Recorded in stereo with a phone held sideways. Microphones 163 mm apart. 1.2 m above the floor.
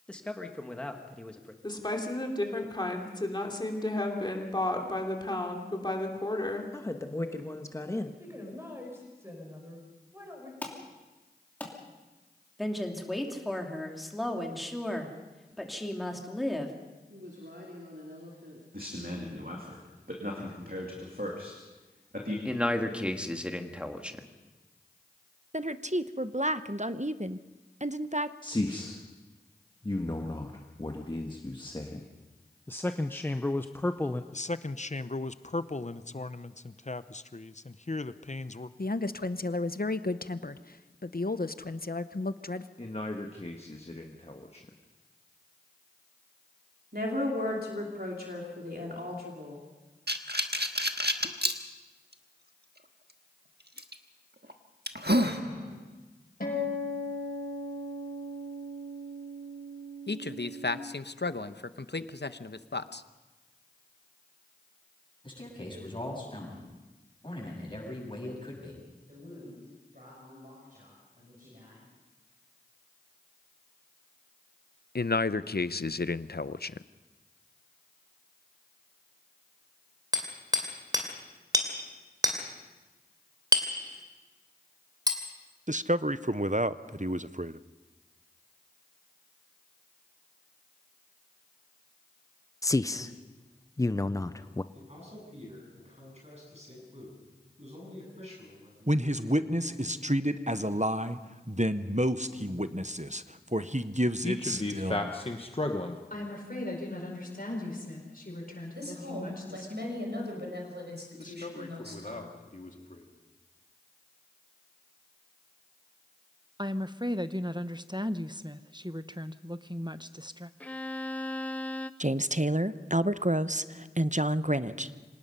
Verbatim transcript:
discovering from without that he was a prince. The spices of different kinds did not seem to have been bought by the pound, but by the quarter. How had the wicked ones got in? Nice, said another. Why don't we... Vengeance waits for her, slow and sure, but she must live. He was riding on an elephant. This meant a new effort, but nothing compared to the first. At the... In neither case is it intelligent. Then her teeth were black and uneven, and in fact... Cease. You know not what it is you say. The second chamber was purple, and the second chamber was purple in its ornaments and tapestries, and here the panes were... The youngest twin sailor was very good-tempered, but the oldest twin sailor can look dreadful. In neither case is it intelligent. Never a word to reproach her for the unalterable. Each of these facts seems struggling for complete possession of his thoughts. The staircase was all stone, ornamented every way it could be. The wound brought on lockjaw, of which he died. In neither case is it intelligent. Discovery from without that he was afraid of. Cease. You know not what... The Apostle Peter, in contrast to Saint Luke, was only a fisherman. When his witness is treated as a lie, then most he witnesses, for he gives it still. Each of these facts seems struggling. I am afraid I do not understand you, Smith. She returned. This home, like many another benevolent institution... Discovery from without, he was afraid. I am afraid I do not understand you, Smith. She returned, looking much distressed. James Taylor, Albert Gross, and John Greenwich.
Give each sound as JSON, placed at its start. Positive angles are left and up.
{"t": 0.1, "sound": "a man speaking", "side_deg": 5, "distance_m": 1.5}
{"t": 1.6, "sound": "a woman speaking", "side_deg": 25, "distance_m": 3.0}
{"t": 6.7, "sound": "a woman speaking", "side_deg": 15, "distance_m": 1.0}
{"t": 8.2, "sound": "a woman speaking", "side_deg": -15, "distance_m": 5.5}
{"t": 10.6, "sound": "an alarm", "side_deg": 10, "distance_m": 2.5}
{"t": 12.6, "sound": "a woman speaking", "side_deg": 0, "distance_m": 2.5}
{"t": 17.1, "sound": "a woman speaking", "side_deg": -80, "distance_m": 3.0}
{"t": 18.7, "sound": "a man speaking", "side_deg": -60, "distance_m": 2.5}
{"t": 22.4, "sound": "a man speaking", "side_deg": -5, "distance_m": 1.5}
{"t": 25.5, "sound": "a woman speaking", "side_deg": -45, "distance_m": 0.6}
{"t": 28.4, "sound": "a man speaking", "side_deg": 25, "distance_m": 1.4}
{"t": 32.7, "sound": "a man speaking", "side_deg": 10, "distance_m": 0.6}
{"t": 34.3, "sound": "a man speaking", "side_deg": 45, "distance_m": 0.7}
{"t": 38.8, "sound": "a woman speaking", "side_deg": 60, "distance_m": 0.8}
{"t": 42.8, "sound": "a man speaking", "side_deg": 35, "distance_m": 1.4}
{"t": 46.9, "sound": "a woman speaking", "side_deg": -65, "distance_m": 3.0}
{"t": 50.1, "sound": "breathing", "side_deg": -70, "distance_m": 1.3}
{"t": 56.4, "sound": "a guitar", "side_deg": 60, "distance_m": 5.5}
{"t": 60.1, "sound": "a man speaking", "side_deg": 85, "distance_m": 0.8}
{"t": 65.2, "sound": "a man speaking", "side_deg": 30, "distance_m": 7.5}
{"t": 69.1, "sound": "a man speaking", "side_deg": -55, "distance_m": 6.0}
{"t": 75.0, "sound": "a man speaking", "side_deg": 70, "distance_m": 0.6}
{"t": 80.1, "sound": "hammering", "side_deg": -25, "distance_m": 2.5}
{"t": 85.7, "sound": "a man speaking", "side_deg": -50, "distance_m": 0.5}
{"t": 92.6, "sound": "a man speaking", "side_deg": 20, "distance_m": 0.5}
{"t": 94.7, "sound": "a man speaking", "side_deg": -40, "distance_m": 8.5}
{"t": 98.9, "sound": "a man speaking", "side_deg": -45, "distance_m": 0.7}
{"t": 104.2, "sound": "a man speaking", "side_deg": 35, "distance_m": 1.1}
{"t": 106.1, "sound": "a woman speaking", "side_deg": 55, "distance_m": 5.0}
{"t": 108.8, "sound": "a woman speaking", "side_deg": -80, "distance_m": 5.0}
{"t": 111.2, "sound": "a man speaking", "side_deg": 50, "distance_m": 2.5}
{"t": 116.6, "sound": "a woman speaking", "side_deg": -25, "distance_m": 0.7}
{"t": 120.6, "sound": "a violin", "side_deg": 10, "distance_m": 0.5}
{"t": 122.0, "sound": "a woman speaking", "side_deg": -45, "distance_m": 0.5}